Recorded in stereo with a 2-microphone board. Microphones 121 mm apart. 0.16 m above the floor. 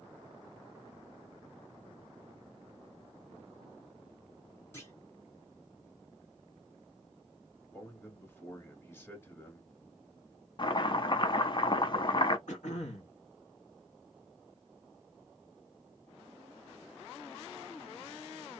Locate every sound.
4.7 s a clunk: 20° left (ahead or behind), 2 m
7.7 s a man speaking: 20° left (ahead or behind), 1.8 m
10.6 s chopping: 40° left (ahead or behind), 0.5 m
12.5 s throat clearing: 85° left, 1.2 m